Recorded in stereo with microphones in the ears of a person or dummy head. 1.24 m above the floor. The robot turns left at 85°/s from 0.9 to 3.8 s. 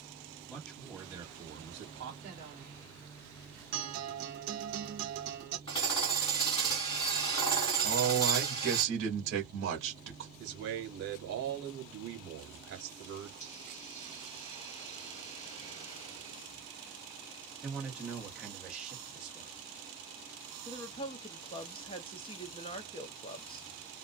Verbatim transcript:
Much more, therefore, was it possible. Oh, I guess he didn't take much to... His way led all in the dewy morn, past the bird. I wanted to know what kind of a ship this was. So the Republican clubs had seceded monarchical clubs.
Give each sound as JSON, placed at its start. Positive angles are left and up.
{"t": 0.5, "sound": "a man speaking", "azimuth_deg": 0, "distance_m": 1.4}
{"t": 2.2, "sound": "a woman speaking", "side_deg": -5, "distance_m": 1.7}
{"t": 3.7, "sound": "a guitar", "side_deg": -55, "distance_m": 1.2}
{"t": 5.7, "sound": "hammering", "side_deg": 20, "distance_m": 0.9}
{"t": 7.8, "sound": "a man speaking", "side_deg": -60, "distance_m": 1.7}
{"t": 10.4, "sound": "a man speaking", "side_deg": -65, "distance_m": 1.9}
{"t": 13.4, "sound": "a hiss", "side_deg": 40, "distance_m": 1.3}
{"t": 17.6, "sound": "a man speaking", "side_deg": -5, "distance_m": 0.9}
{"t": 20.6, "sound": "a woman speaking", "side_deg": 30, "distance_m": 0.6}